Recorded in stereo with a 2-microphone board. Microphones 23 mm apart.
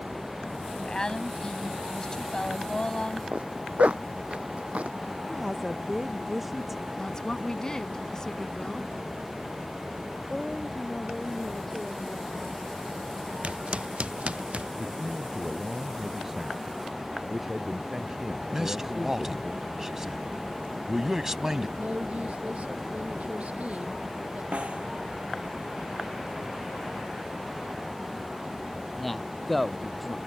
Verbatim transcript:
Adam eating Mister Balabola. That's a big bushy tail. That's what we did, Pacific Girl. Which had been fenced in. Mister Walton, she said, will you explain to me? No useless or premature scheme. Now, go, you drunk.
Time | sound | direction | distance
0.8 | a woman speaking | 35° left (ahead or behind) | ?
3.3 | a zipper | 80° right | ?
5.3 | a woman speaking | 10° right (ahead or behind) | ?
7.0 | a woman speaking | 30° left (ahead or behind) | ?
10.3 | a woman speaking | 15° left (ahead or behind) | ?
13.4 | footsteps | 60° right (ahead or behind) | ?
14.8 | a man speaking | 15° right (ahead or behind) | ?
18.5 | a man speaking | 20° right (ahead or behind) | ?
21.8 | a woman speaking | 70° right (ahead or behind) | ?
24.5 | a snare drum | 65° right (ahead or behind) | ?
29.0 | a man speaking | 5° left (ahead or behind) | ?